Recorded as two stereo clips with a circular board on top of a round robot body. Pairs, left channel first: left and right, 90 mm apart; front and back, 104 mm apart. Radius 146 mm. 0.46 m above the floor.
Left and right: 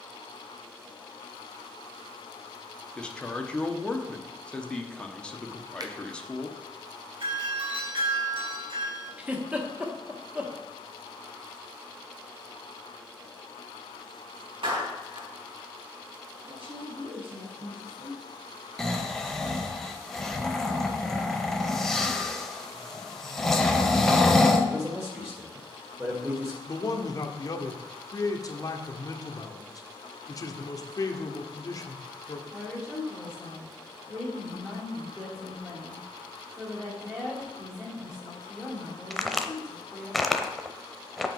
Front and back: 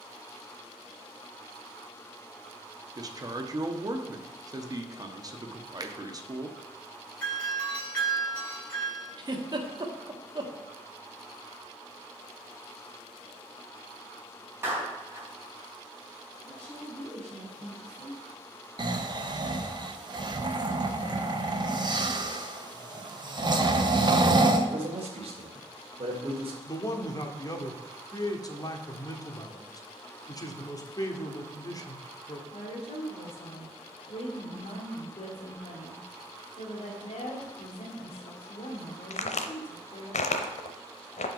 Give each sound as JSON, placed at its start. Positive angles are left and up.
{"t": 3.0, "sound": "a man speaking", "azimuth_deg": 160, "distance_m": 1.3}
{"t": 5.8, "sound": "a finger snap", "azimuth_deg": -130, "distance_m": 1.2}
{"t": 7.2, "sound": "a doorbell", "azimuth_deg": -75, "distance_m": 4.0}
{"t": 9.2, "sound": "a giggle", "azimuth_deg": -160, "distance_m": 1.7}
{"t": 14.6, "sound": "a clap", "azimuth_deg": -115, "distance_m": 4.0}
{"t": 16.4, "sound": "a woman speaking", "azimuth_deg": -65, "distance_m": 5.0}
{"t": 18.8, "sound": "snoring", "azimuth_deg": 175, "distance_m": 1.4}
{"t": 24.7, "sound": "a man speaking", "azimuth_deg": -155, "distance_m": 1.8}
{"t": 26.6, "sound": "a man speaking", "azimuth_deg": 50, "distance_m": 1.6}
{"t": 32.5, "sound": "a woman speaking", "azimuth_deg": -10, "distance_m": 3.0}
{"t": 39.1, "sound": "a crack", "azimuth_deg": 0, "distance_m": 0.7}